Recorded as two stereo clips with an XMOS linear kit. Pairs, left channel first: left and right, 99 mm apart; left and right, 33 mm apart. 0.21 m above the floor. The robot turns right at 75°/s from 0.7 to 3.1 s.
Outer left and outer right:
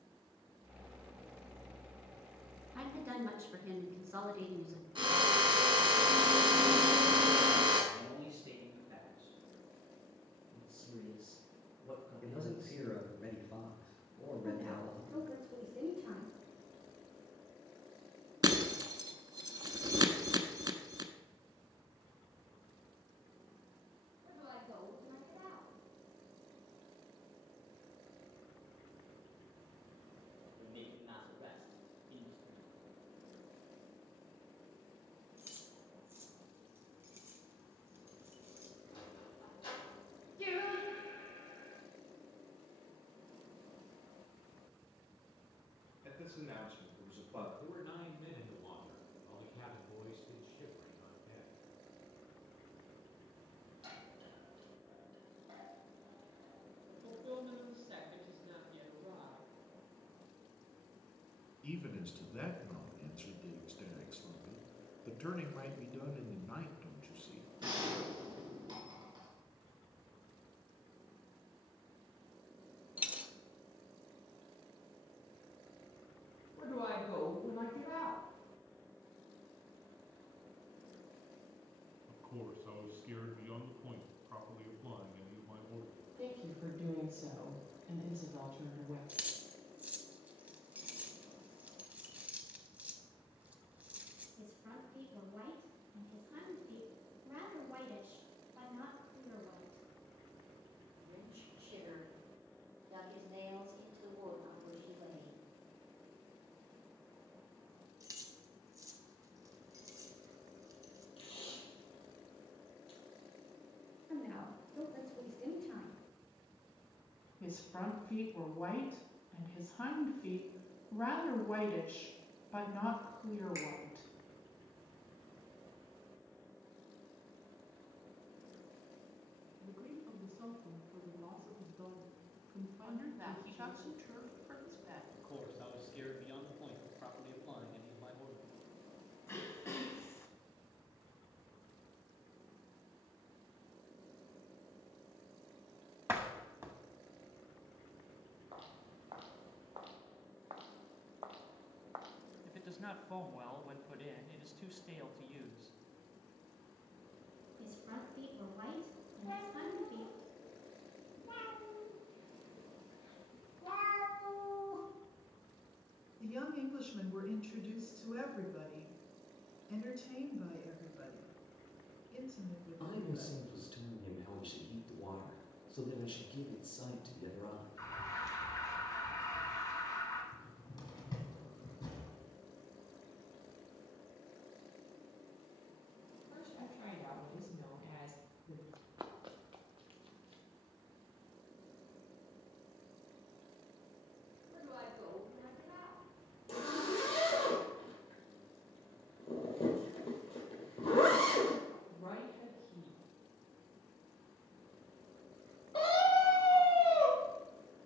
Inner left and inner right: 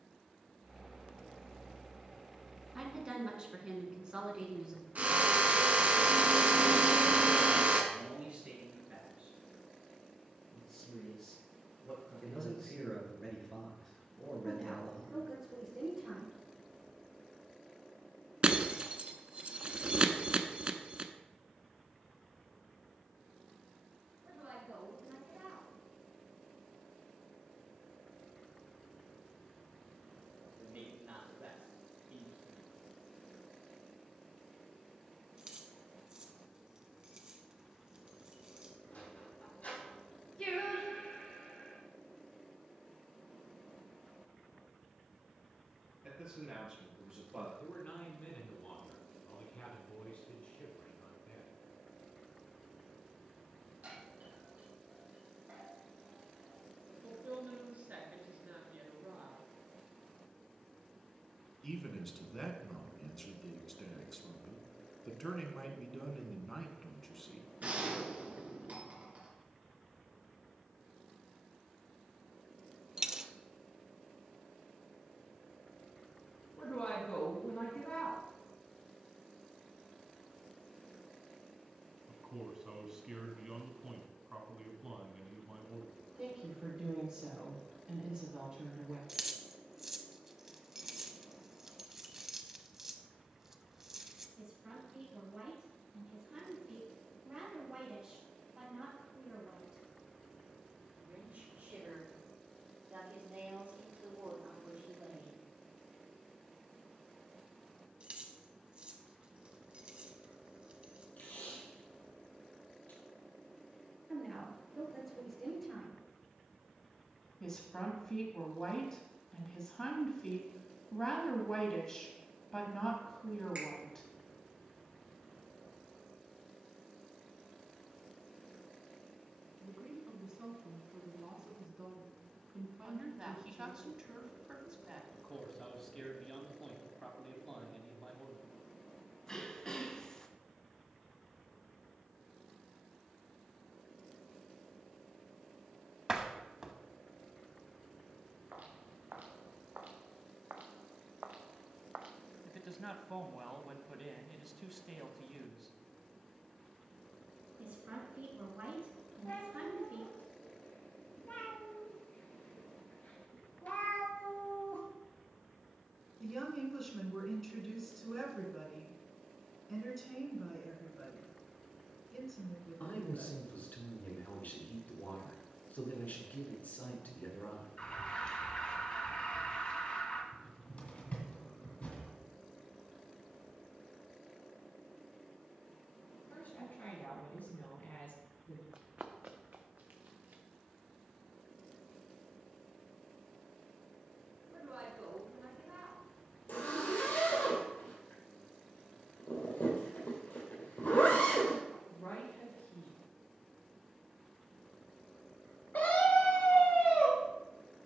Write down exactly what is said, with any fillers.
hadn't done much for him in consolidating his authority. I'm only stating the facts. It's serious. What could It wasn't fear of Reddy Fox or Red Talon. No, let's waste any time. Where do I go when I get out? We may not rest in peace. At this announcement, there was a buzz. There were nine men in the water, while the cabin boy stood shivering on deck. The fulfillment of the second has not yet arrived. Even as to that, Mom, answered the ecstatic Slumpy. The turning might be done in the night, don't you see? Where do I go when I get out? Of course, I was scared beyond the point of properly applying any of my orders. Thank you for doing so. And Isabel turned away. His front feet were white, and his hind feet rather whitish, but not clear white. Wrench shivered, dug his nails into the wood on which he lay. Come now, don't let's waste any time. His front feet were white, and his hind feet rather whitish, but not clear white. The grief of the Sultan for the loss of his daughter confined him to he got some turf for his back. Of course, I was scared beyond the point of properly applying any of my orders. If it does not foam well when put in, it is too stale to use. His front feet were white, and his hind feet... The young Englishmen were introduced to everybody, entertained by everybody, intimate with everybody. I was simply telling him how he should heat the water, so that I should give it sight to get dry. First, I tried out what is known as the Where do I go when I get out? Rite of heat.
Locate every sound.
2.8 s a woman speaking: 5° right (ahead or behind), 2 m; by 4.8 s 25° right (ahead or behind), 2 m
5.0 s a drill: 55° right (ahead or behind), 1.4 m
7.9 s a man speaking: 40° right (ahead or behind), 3.5 m
10.5 s a man speaking: 20° left (ahead or behind), 3 m
12.2 s a man speaking: 15° left (ahead or behind), 3.5 m
14.4 s a woman speaking: 15° right (ahead or behind), 4 m
18.4 s breaking glass: 40° right (ahead or behind), 0.7 m
24.2 s a woman speaking: 55° right (ahead or behind), 4 m
30.6 s a man speaking: 70° right (ahead or behind), 3.5 m
35.4 s keys jangling: 25° right (ahead or behind), 1.1 m
38.9 s a sliding door: 60° left (ahead or behind), 4 m
40.4 s singing: 35° left (ahead or behind), 4.5 m
46.0 s a man speaking: 25° right (ahead or behind), 4 m
47.6 s a man speaking: 50° left (ahead or behind), 1.8 m
53.8 s a chime: 60° right (ahead or behind), 5 m
56.9 s a woman speaking: 65° right (ahead or behind), 2.5 m
61.6 s a man speaking: 10° left (ahead or behind), 1.6 m
67.6 s a gunshot: 50° right (ahead or behind), 3 m
73.0 s a dropped coin: 15° right (ahead or behind), 0.5 m
76.6 s a woman speaking: 45° left (ahead or behind), 1.8 m
82.1 s a man speaking: 20° right (ahead or behind), 1.8 m
86.2 s a woman speaking: 25° right (ahead or behind), 4 m
89.1 s keys jangling: 15° right (ahead or behind), 0.7 m
94.4 s a woman speaking: 25° right (ahead or behind), 4 m
101.0 s a woman speaking: 75° right (ahead or behind), 3.5 m
108.0 s keys jangling: 35° right (ahead or behind), 0.9 m
111.2 s tape being pulled: 75° left (ahead or behind), 4 m
114.1 s a woman speaking: centre (ahead or behind), 4 m
117.4 s a woman speaking: 20° left (ahead or behind), 1.4 m
123.5 s a finger snap: 35° right (ahead or behind), 3.5 m
129.6 s a woman speaking: 20° right (ahead or behind), 2 m
132.8 s a woman speaking: 25° right (ahead or behind), 1.5 m
135.1 s a man speaking: 10° left (ahead or behind), 1.7 m
139.3 s throat clearing: 25° left (ahead or behind), 0.9 m
146.1 s a door slam: 25° right (ahead or behind), 1.0 m
148.5 s footsteps: 65° right (ahead or behind), 3 m; by 152.2 s 35° right (ahead or behind), 1.0 m
152.4 s a man speaking: centre (ahead or behind), 1.1 m
157.6 s a woman speaking: 60° right (ahead or behind), 3 m
159.2 s a cat meowing: 60° left (ahead or behind), 2 m
166.2 s a woman speaking: 5° left (ahead or behind), 2.5 m
172.8 s a man speaking: 60° left (ahead or behind), 2.5 m
177.8 s an alarm: 35° left (ahead or behind), 1.5 m
180.3 s a cupboard door: 45° left (ahead or behind), 2 m
186.3 s a woman speaking: 70° left (ahead or behind), 4.5 m
188.7 s running footsteps: 30° right (ahead or behind), 0.8 m; by 190.4 s 70° right (ahead or behind), 2.5 m
194.5 s a woman speaking: 60° right (ahead or behind), 1.9 m
196.5 s a zipper: 80° left, 3 m
201.7 s a woman speaking: 70° left (ahead or behind), 4 m
205.7 s a scream: 70° left (ahead or behind), 3 m